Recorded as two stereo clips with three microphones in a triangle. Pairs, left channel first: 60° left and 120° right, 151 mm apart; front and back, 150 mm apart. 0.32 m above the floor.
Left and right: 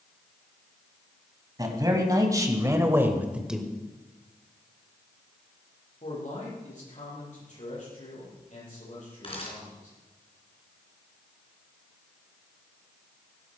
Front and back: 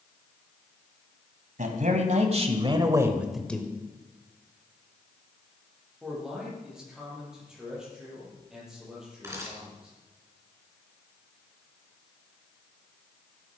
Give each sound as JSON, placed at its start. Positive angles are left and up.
{"t": 1.6, "sound": "a man speaking", "azimuth_deg": 180, "distance_m": 2.5}
{"t": 6.0, "sound": "a man speaking", "azimuth_deg": 95, "distance_m": 8.5}
{"t": 9.2, "sound": "a camera shutter", "azimuth_deg": 110, "distance_m": 3.5}